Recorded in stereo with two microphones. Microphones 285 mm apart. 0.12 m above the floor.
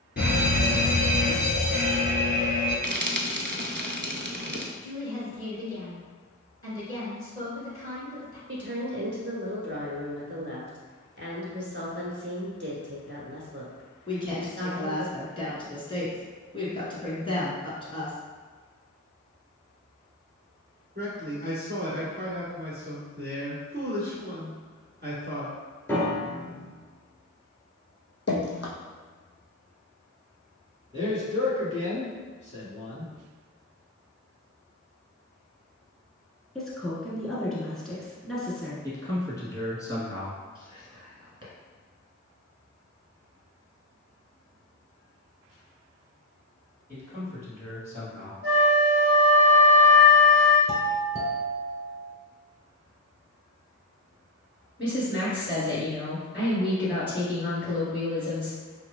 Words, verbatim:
Julie hesitated again, and again spoke with a kind of... She turned into the little drawing room at the left, and herself unseen did take that last look. We can't send Alaska down to the States. We've got to bring them up to us. Directly I saw it, I cried out to myself, there, foolish one, I thought. There's Dirk again, said one. His cook and the other domestics necessary. It comforted her somehow. It comforted her somehow. Missus Max says it, you know. I am weak about taking on colloquialisms.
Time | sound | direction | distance
0.2 | an alarm | 35° left (ahead or behind) | 2.0 m
2.8 | frying | 35° right (ahead or behind) | 0.5 m
4.8 | a woman speaking | 15° left (ahead or behind) | 1.8 m
8.5 | a woman speaking | 40° right (ahead or behind) | 1.3 m
14.1 | a woman speaking | 15° left (ahead or behind) | 1.3 m
20.9 | a man speaking | 35° right (ahead or behind) | 1.3 m
25.9 | a piano | 10° left (ahead or behind) | 1.1 m
28.3 | dripping | 60° left (ahead or behind) | 0.9 m
30.9 | a man speaking | 20° left (ahead or behind) | 1.9 m
36.5 | a woman speaking | centre (ahead or behind) | 1.2 m
38.8 | a man speaking | 10° left (ahead or behind) | 1.2 m
40.5 | whispering | 15° right (ahead or behind) | 1.5 m
46.9 | a man speaking | 10° left (ahead or behind) | 1.6 m
48.4 | a flute | 35° right (ahead or behind) | 1.5 m
50.7 | a doorbell | 35° right (ahead or behind) | 1.7 m
54.8 | a woman speaking | 35° left (ahead or behind) | 1.9 m